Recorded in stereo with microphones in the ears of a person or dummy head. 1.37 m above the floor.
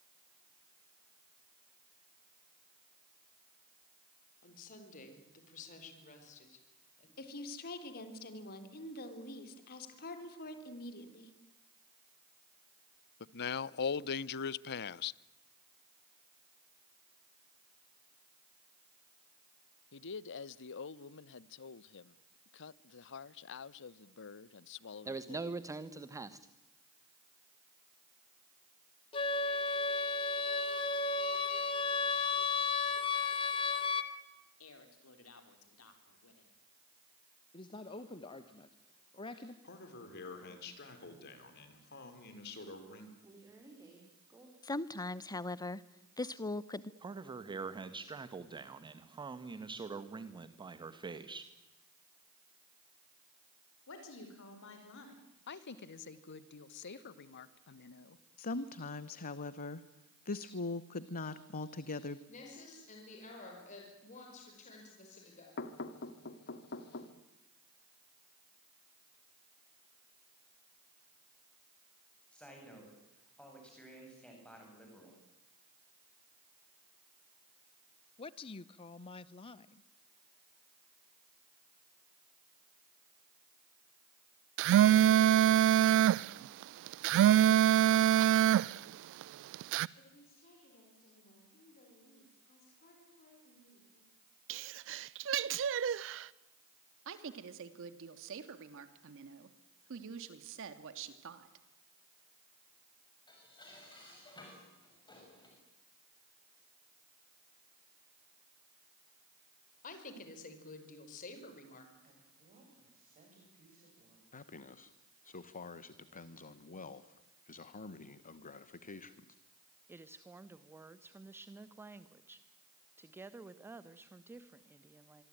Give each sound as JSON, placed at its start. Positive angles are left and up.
{"t": 4.4, "sound": "a woman speaking", "side_deg": 50, "distance_m": 4.5}
{"t": 7.2, "sound": "a woman speaking", "side_deg": 55, "distance_m": 3.5}
{"t": 13.2, "sound": "a man speaking", "side_deg": 55, "distance_m": 0.7}
{"t": 19.9, "sound": "a man speaking", "side_deg": 70, "distance_m": 0.9}
{"t": 25.1, "sound": "a man speaking", "side_deg": -20, "distance_m": 1.4}
{"t": 29.1, "sound": "a flute", "side_deg": 30, "distance_m": 2.0}
{"t": 34.6, "sound": "a man speaking", "side_deg": 80, "distance_m": 4.5}
{"t": 37.5, "sound": "a man speaking", "side_deg": 30, "distance_m": 1.2}
{"t": 39.6, "sound": "a man speaking", "side_deg": 60, "distance_m": 5.0}
{"t": 43.2, "sound": "a woman speaking", "side_deg": -20, "distance_m": 4.0}
{"t": 44.6, "sound": "a woman speaking", "side_deg": 20, "distance_m": 0.7}
{"t": 47.0, "sound": "a man speaking", "side_deg": -25, "distance_m": 1.9}
{"t": 53.9, "sound": "a woman speaking", "side_deg": 75, "distance_m": 5.0}
{"t": 55.5, "sound": "a woman speaking", "side_deg": 60, "distance_m": 1.5}
{"t": 58.4, "sound": "a woman speaking", "side_deg": 45, "distance_m": 0.8}
{"t": 62.3, "sound": "a woman speaking", "side_deg": 40, "distance_m": 5.5}
{"t": 65.6, "sound": "knocking", "side_deg": 60, "distance_m": 1.8}
{"t": 72.3, "sound": "a man speaking", "side_deg": 5, "distance_m": 8.5}
{"t": 78.2, "sound": "a woman speaking", "side_deg": 35, "distance_m": 1.0}
{"t": 84.6, "sound": "a phone buzzing", "side_deg": -70, "distance_m": 0.5}
{"t": 90.0, "sound": "a woman speaking", "side_deg": 45, "distance_m": 5.5}
{"t": 94.5, "sound": "a sneeze", "side_deg": -60, "distance_m": 0.8}
{"t": 97.0, "sound": "a woman speaking", "side_deg": -70, "distance_m": 2.5}
{"t": 103.3, "sound": "dishes clattering", "side_deg": 20, "distance_m": 6.0}
{"t": 109.8, "sound": "a woman speaking", "side_deg": 50, "distance_m": 5.0}
{"t": 112.0, "sound": "a woman speaking", "side_deg": -45, "distance_m": 8.5}
{"t": 114.3, "sound": "a man speaking", "side_deg": 40, "distance_m": 1.5}
{"t": 119.9, "sound": "a woman speaking", "side_deg": -10, "distance_m": 1.4}